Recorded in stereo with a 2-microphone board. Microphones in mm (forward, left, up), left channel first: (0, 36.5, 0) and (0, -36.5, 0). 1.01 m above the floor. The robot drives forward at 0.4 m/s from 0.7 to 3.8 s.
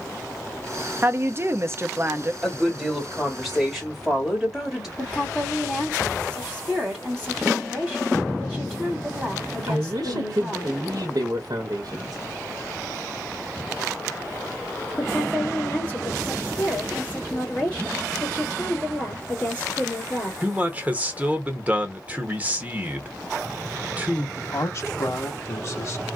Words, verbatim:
How do you do, Mister Flanders? A good deal of conversation followed about it. The Paparita, a spirit and some generation, which you turned the left against the I wish I could believe they were foundations. The Paparita answered with such spirit and such moderation, which you turned the left against the left. Too much has still been done to recede. To arch-brow princes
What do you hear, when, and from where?
1.0 s a woman speaking: 35° right (ahead or behind), 0.6 m
2.4 s a woman speaking: centre (ahead or behind), 1.9 m
5.0 s a woman speaking: 5° left (ahead or behind), 2.5 m
9.7 s a man speaking: 65° right (ahead or behind), 0.7 m
15.0 s a woman speaking: 20° left (ahead or behind), 2.5 m
20.4 s a man speaking: 20° right (ahead or behind), 1.0 m
24.4 s a man speaking: 45° left (ahead or behind), 0.8 m